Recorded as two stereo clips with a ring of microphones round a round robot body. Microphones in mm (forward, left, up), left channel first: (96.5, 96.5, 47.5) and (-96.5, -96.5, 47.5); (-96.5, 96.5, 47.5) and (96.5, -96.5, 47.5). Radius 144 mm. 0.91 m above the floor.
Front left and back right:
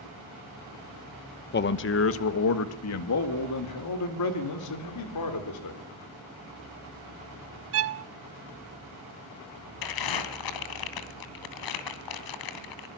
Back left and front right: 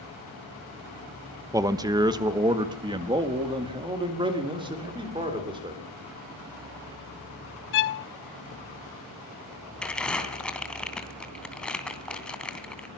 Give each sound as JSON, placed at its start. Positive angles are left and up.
{"t": 1.5, "sound": "a man speaking", "azimuth_deg": 25, "distance_m": 1.1}
{"t": 7.7, "sound": "a violin", "azimuth_deg": -175, "distance_m": 0.6}
{"t": 9.8, "sound": "crumpling", "azimuth_deg": 50, "distance_m": 2.5}